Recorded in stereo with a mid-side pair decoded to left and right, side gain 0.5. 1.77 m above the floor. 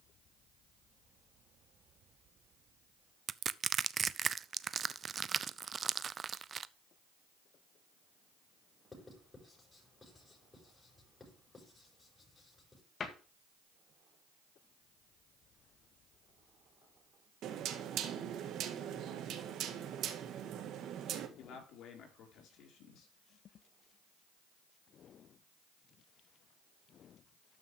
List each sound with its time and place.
3.3 s crushing: 40° right, 0.6 m
8.9 s writing: 20° left, 7.5 m
13.0 s a cupboard door: 50° left, 2.0 m
17.4 s knocking: 65° right, 1.9 m
21.4 s a man speaking: 70° left, 5 m